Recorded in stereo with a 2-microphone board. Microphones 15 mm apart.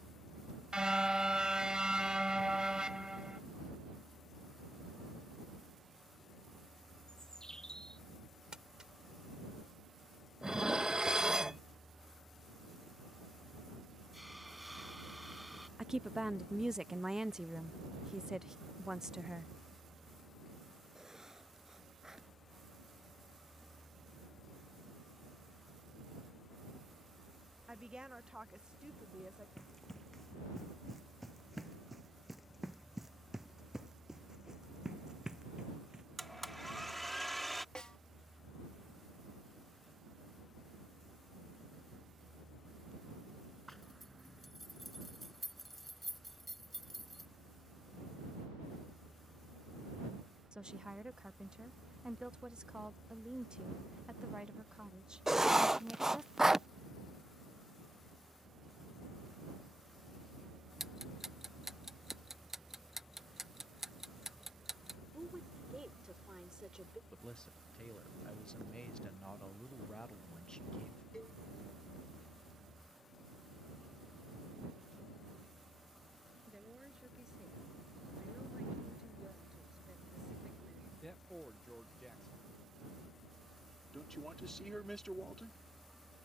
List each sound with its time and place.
0.7 s a car horn: 75° right (ahead or behind)
7.1 s a bird: 60° left (ahead or behind)
8.5 s crumpling: 60° right (ahead or behind)
10.4 s dishes clattering: 55° right (ahead or behind)
14.1 s a hiss: 5° right (ahead or behind)
15.8 s a woman speaking: 40° right (ahead or behind)
20.9 s writing: 45° right (ahead or behind)
27.7 s a woman speaking: 80° right
29.6 s running footsteps: 30° left (ahead or behind); by 36.0 s 55° right (ahead or behind)
36.2 s a blender: 5° left (ahead or behind)
37.8 s a snare drum: 80° left
43.7 s a zipper: 10° left (ahead or behind)
50.5 s a woman speaking: 85° right
55.3 s writing: 35° right (ahead or behind)
60.8 s ticking: 25° right (ahead or behind)
65.1 s a woman speaking: 65° right (ahead or behind)
67.1 s a man speaking: 65° left (ahead or behind)
71.1 s a cowbell: 65° left (ahead or behind)
76.5 s a woman speaking: 45° right (ahead or behind)
81.0 s a man speaking: 30° left (ahead or behind)
83.9 s a man speaking: 25° left (ahead or behind)